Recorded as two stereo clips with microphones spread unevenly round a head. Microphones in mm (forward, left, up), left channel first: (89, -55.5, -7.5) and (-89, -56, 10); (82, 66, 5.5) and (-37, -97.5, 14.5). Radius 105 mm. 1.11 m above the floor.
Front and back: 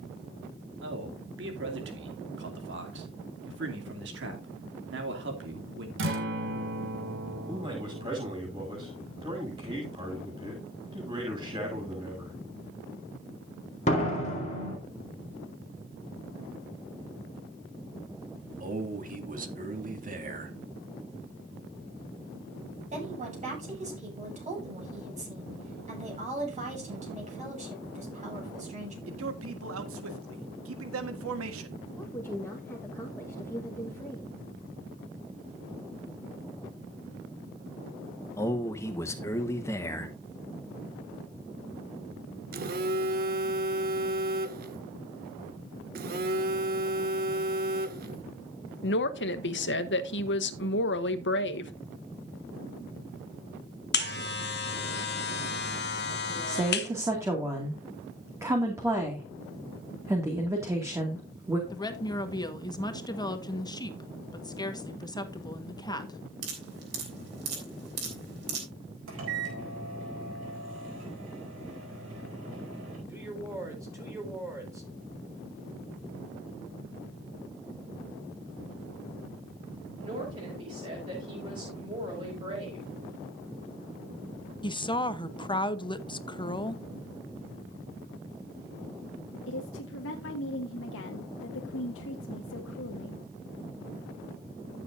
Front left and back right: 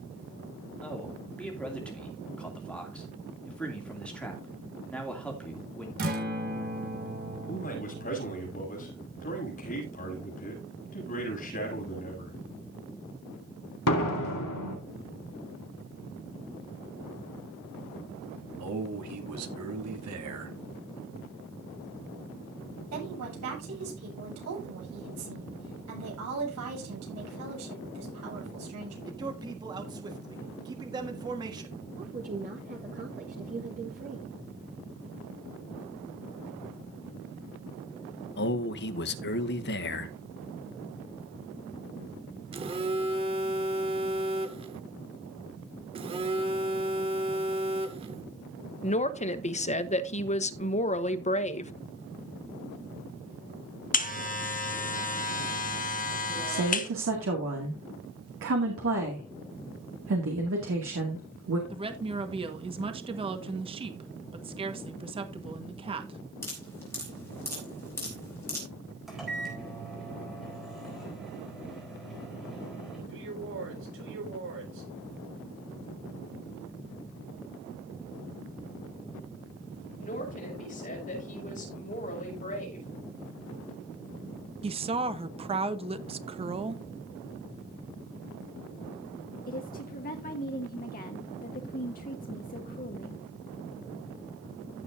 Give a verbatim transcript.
Oh, be a brother to me, called the fox. Free me from this trap, and I will help you win. Moonlight was presently above us. During the cave part of the pit, a greater shadow than ever. Oh, he was early there. Then he went back to his people and told them what he had seen, and they all advised him to make fellowship with this powerful stranger. Get your people out swiftly, keeping them in formation. What would you not have accomplished if you had been free? Oh, he was early there. Nor can it be said that he was morally brave. Say to such a one, come and play, and the invitation would... The ret mirabile is much developed in the sheep, but scarcely perceptible in the cat. To your wards, to your wards. Nor can it be said that he was morally brave. He saw her proud lips curl. It is to prevent my meeting him again that the queen treats me so cruelly.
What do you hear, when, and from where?
0.8 s a man speaking: 140° left, 2.5 m
6.0 s a guitar: 175° right, 4 m
7.5 s a man speaking: 110° left, 6.5 m
13.9 s a door slam: 60° left, 4 m
18.6 s a man speaking: 135° right, 2.5 m
22.9 s a woman speaking: 130° right, 8 m
29.1 s a man speaking: 160° left, 1.5 m
32.0 s a woman speaking: 75° right, 1.5 m
38.4 s a man speaking: 70° left, 1.0 m
42.5 s a phone buzzing: 175° left, 1.0 m
48.8 s a woman speaking: straight ahead, 1.0 m
53.9 s a buzzer: 10° left, 1.1 m
56.5 s a woman speaking: 105° right, 2.5 m
61.7 s a woman speaking: 65° right, 1.4 m
66.4 s dripping: 135° left, 4 m
69.1 s a microwave: 145° left, 4 m
73.1 s a man speaking: 105° right, 9 m
80.0 s a woman speaking: 110° left, 5.5 m
84.6 s a woman speaking: 65° right, 1.0 m
89.5 s a woman speaking: 5° left, 1.3 m